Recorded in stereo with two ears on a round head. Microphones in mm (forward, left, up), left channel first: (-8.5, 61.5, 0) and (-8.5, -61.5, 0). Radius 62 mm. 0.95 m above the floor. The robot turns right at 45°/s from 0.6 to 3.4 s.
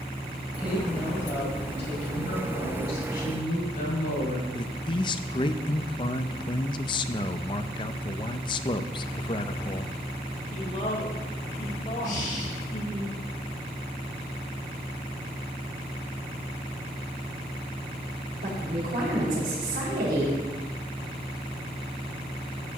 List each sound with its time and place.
0.6 s a woman speaking: 10° right, 5 m; by 4.4 s 115° left, 5 m
4.5 s a man speaking: 35° left (ahead or behind), 0.6 m
10.5 s a woman speaking: 50° left (ahead or behind), 4 m
12.0 s breathing: 65° left (ahead or behind), 6 m
18.4 s a woman speaking: 80° right, 4.5 m